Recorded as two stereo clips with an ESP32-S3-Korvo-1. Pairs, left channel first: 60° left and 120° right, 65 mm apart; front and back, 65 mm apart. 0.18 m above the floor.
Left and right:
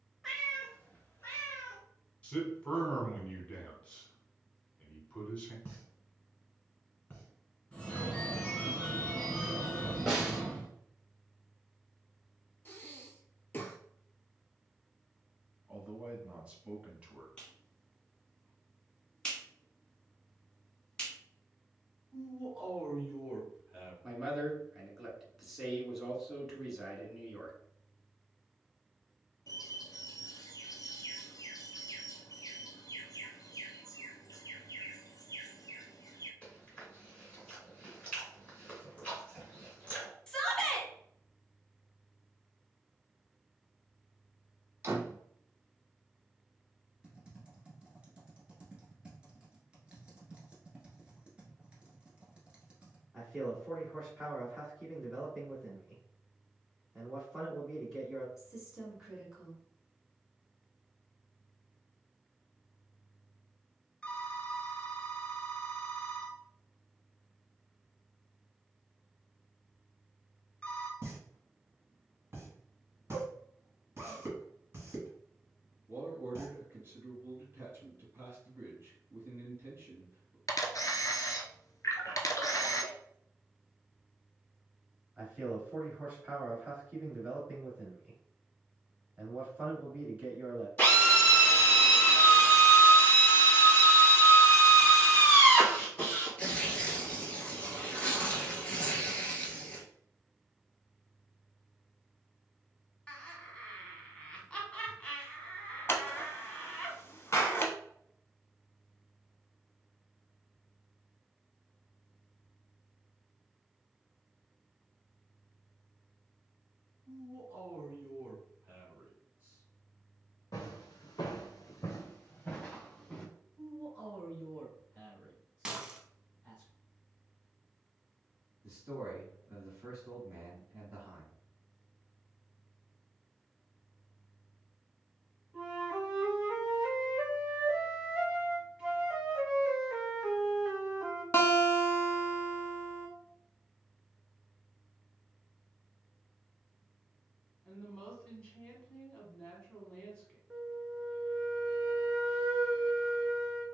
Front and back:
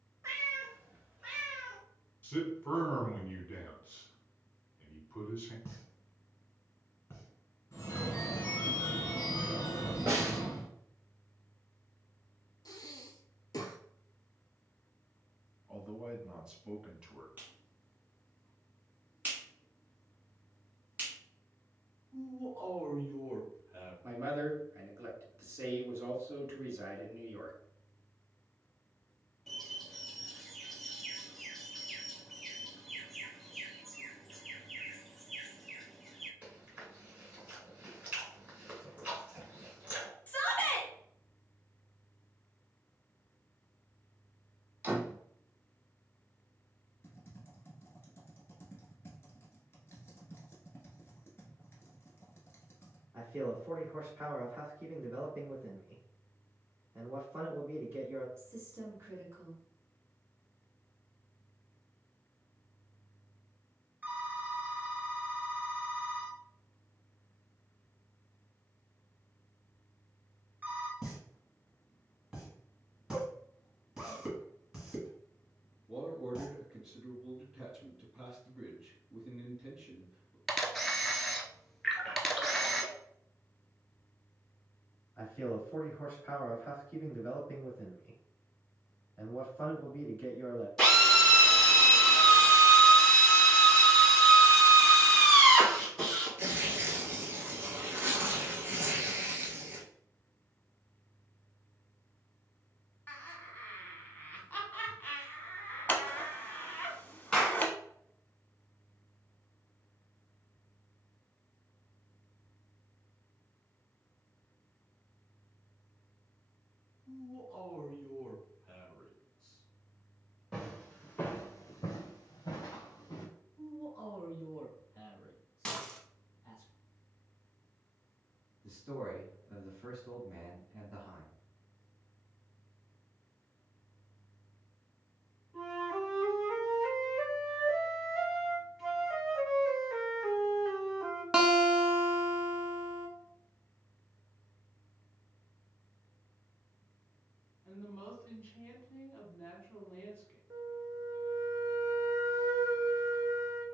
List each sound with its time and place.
0.2 s a cat meowing: 150° left, 1.1 m; by 1.8 s 100° left, 1.3 m
2.2 s a man speaking: 15° left, 1.1 m
5.7 s a pop: 10° left, 1.5 m
7.7 s a phone ringing: 10° right, 1.2 m
10.1 s a snare drum: 150° left, 1.7 m
12.7 s breathing: straight ahead, 0.6 m
15.7 s a man speaking: 135° right, 1.0 m
17.4 s a clap: 130° left, 1.2 m
22.1 s a man speaking: 165° left, 2 m
24.0 s a man speaking: 155° left, 1.5 m
29.5 s a bird: 90° left, 0.5 m
36.4 s chewing: 125° left, 1.9 m
40.3 s a shout: 10° right, 1.1 m
44.8 s a door slam: 135° right, 1.0 m
47.0 s typing on a keyboard: 45° right, 1.1 m
53.1 s a man speaking: 145° left, 1.9 m
58.4 s a woman speaking: 160° left, 1.9 m
64.0 s a phone ringing: 130° left, 0.8 m
71.0 s a pop: 100° right, 1.9 m
75.9 s a man speaking: 95° right, 2.0 m
80.5 s a camera shutter: 90° left, 0.6 m
81.8 s a splash: 95° left, 0.9 m
85.2 s a man speaking: 55° right, 1.8 m
90.8 s a drill: 80° left, 1.7 m
96.4 s tearing paper: 130° left, 0.9 m
103.1 s laughter: 5° left, 1.1 m
105.9 s scissors: 45° left, 0.5 m
107.3 s a clap: 80° left, 1.4 m
117.1 s a man speaking: 75° right, 1.7 m
120.5 s footsteps: 90° left, 1.0 m; by 123.3 s 20° right, 1.5 m
123.6 s a man speaking: 35° right, 1.8 m
125.7 s dishes clattering: 60° right, 0.7 m
128.6 s a man speaking: 105° right, 1.4 m
135.5 s a flute: 95° right, 0.7 m
141.3 s a guitar: 105° left, 0.5 m
147.7 s a woman speaking: 15° left, 1.2 m
150.5 s a flute: 165° left, 0.7 m